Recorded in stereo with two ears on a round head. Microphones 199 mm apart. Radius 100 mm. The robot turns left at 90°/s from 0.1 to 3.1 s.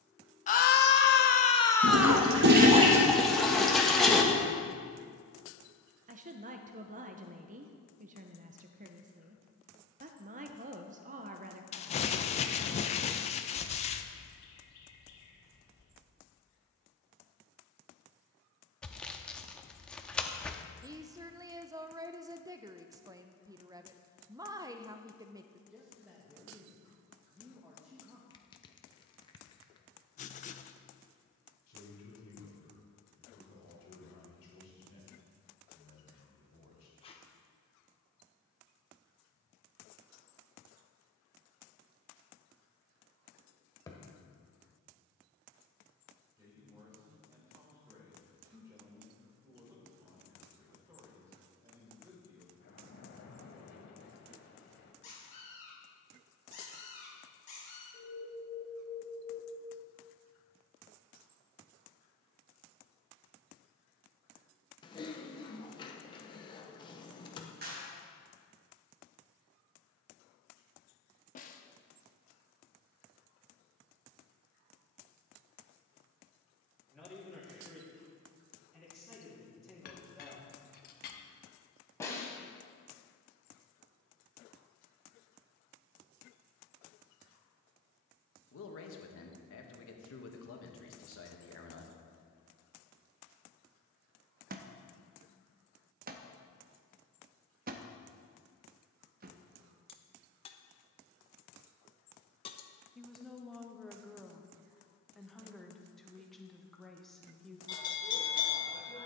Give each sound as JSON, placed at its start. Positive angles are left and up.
{"t": 0.5, "sound": "a scream", "azimuth_deg": 135, "distance_m": 0.8}
{"t": 1.8, "sound": "a toilet flushing", "azimuth_deg": -65, "distance_m": 1.3}
{"t": 6.1, "sound": "a woman speaking", "side_deg": -35, "distance_m": 0.6}
{"t": 11.7, "sound": "crumpling", "side_deg": 30, "distance_m": 0.6}
{"t": 13.5, "sound": "a bird", "side_deg": 70, "distance_m": 3.0}
{"t": 18.8, "sound": "sawing", "side_deg": 5, "distance_m": 0.6}
{"t": 20.8, "sound": "a woman speaking", "side_deg": -15, "distance_m": 0.5}
{"t": 25.7, "sound": "a man speaking", "side_deg": -5, "distance_m": 1.4}
{"t": 28.3, "sound": "crushing", "side_deg": 20, "distance_m": 0.6}
{"t": 30.2, "sound": "writing", "side_deg": 35, "distance_m": 0.5}
{"t": 31.7, "sound": "a man speaking", "side_deg": 70, "distance_m": 4.0}
{"t": 37.0, "sound": "tape being pulled", "side_deg": 25, "distance_m": 1.0}
{"t": 43.9, "sound": "a thud", "side_deg": 15, "distance_m": 1.3}
{"t": 46.4, "sound": "a man speaking", "side_deg": -15, "distance_m": 4.0}
{"t": 52.6, "sound": "a splash", "side_deg": 50, "distance_m": 1.2}
{"t": 55.0, "sound": "a squeak", "side_deg": 35, "distance_m": 4.5}
{"t": 57.9, "sound": "an alarm", "side_deg": 30, "distance_m": 1.5}
{"t": 64.8, "sound": "typing on a keyboard", "side_deg": 20, "distance_m": 0.8}
{"t": 67.6, "sound": "a clap", "side_deg": -50, "distance_m": 3.5}
{"t": 71.3, "sound": "a snare drum", "side_deg": 35, "distance_m": 0.8}
{"t": 76.9, "sound": "a man speaking", "side_deg": 0, "distance_m": 2.0}
{"t": 79.8, "sound": "a clink", "side_deg": 40, "distance_m": 0.9}
{"t": 82.0, "sound": "a snare drum", "side_deg": 15, "distance_m": 1.7}
{"t": 88.5, "sound": "a man speaking", "side_deg": 65, "distance_m": 1.4}
{"t": 94.5, "sound": "a thud", "side_deg": -40, "distance_m": 0.6}
{"t": 99.9, "sound": "a crack", "side_deg": 25, "distance_m": 0.7}
{"t": 103.0, "sound": "a woman speaking", "side_deg": 0, "distance_m": 1.2}
{"t": 107.7, "sound": "a bell", "side_deg": 20, "distance_m": 1.0}